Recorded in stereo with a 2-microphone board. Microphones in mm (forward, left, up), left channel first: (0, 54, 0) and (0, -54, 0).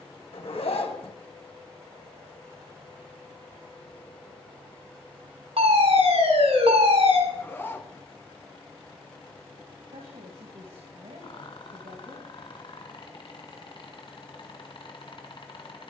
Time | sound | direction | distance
0.3 | a zipper | 65° left (ahead or behind) | 2 m
5.6 | a fire alarm | 75° right (ahead or behind) | 7 m
7.3 | a zipper | 20° left (ahead or behind) | 1.2 m
9.8 | a woman speaking | 75° right (ahead or behind) | 2.5 m
11.2 | a rattle | 50° left (ahead or behind) | 1.4 m